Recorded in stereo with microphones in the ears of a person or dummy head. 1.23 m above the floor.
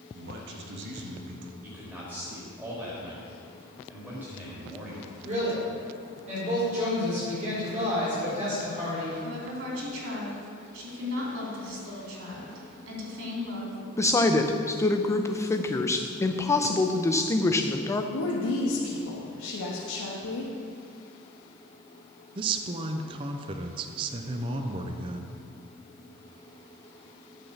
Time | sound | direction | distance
0.1 | a man speaking | 65° right (ahead or behind) | 1.6 m
1.6 | a man speaking | 10° right (ahead or behind) | 4 m
5.2 | a woman speaking | 40° right (ahead or behind) | 4 m
9.2 | a woman speaking | 75° right (ahead or behind) | 3.5 m
14.0 | a woman speaking | 15° left (ahead or behind) | 0.7 m
18.1 | a woman speaking | 75° left (ahead or behind) | 1.5 m
22.4 | a man speaking | 25° right (ahead or behind) | 0.6 m